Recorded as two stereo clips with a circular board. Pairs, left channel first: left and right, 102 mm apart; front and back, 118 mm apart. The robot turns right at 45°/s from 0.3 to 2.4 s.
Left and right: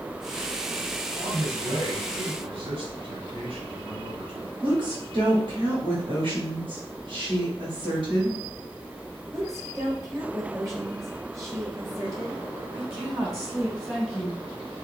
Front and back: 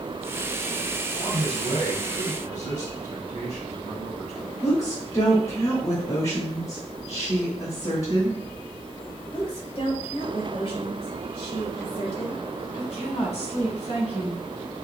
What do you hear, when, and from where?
1.2 s a man speaking: 120° right, 3 m; by 4.5 s 65° right, 3 m
4.6 s a woman speaking: 60° right, 2.5 m
9.3 s a woman speaking: 35° right, 2 m
12.7 s a woman speaking: 25° right, 2 m